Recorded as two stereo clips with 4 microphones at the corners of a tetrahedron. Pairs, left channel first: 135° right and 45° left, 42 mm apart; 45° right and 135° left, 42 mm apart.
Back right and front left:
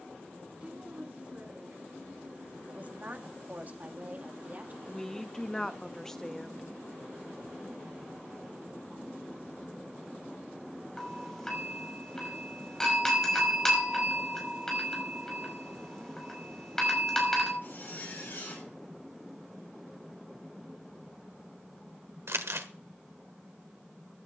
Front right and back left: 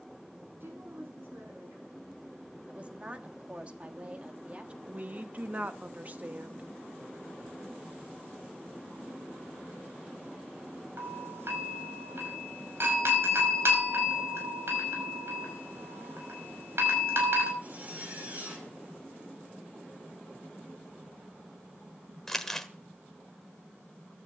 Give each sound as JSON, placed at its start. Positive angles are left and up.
{"t": 0.6, "sound": "a woman speaking", "azimuth_deg": 110, "distance_m": 9.0}
{"t": 2.7, "sound": "a woman speaking", "azimuth_deg": 85, "distance_m": 1.4}
{"t": 4.9, "sound": "a woman speaking", "azimuth_deg": 150, "distance_m": 1.0}
{"t": 11.0, "sound": "a doorbell", "azimuth_deg": 145, "distance_m": 5.5}
{"t": 17.6, "sound": "a zipper", "azimuth_deg": -175, "distance_m": 5.5}
{"t": 22.3, "sound": "crumpling", "azimuth_deg": 35, "distance_m": 1.3}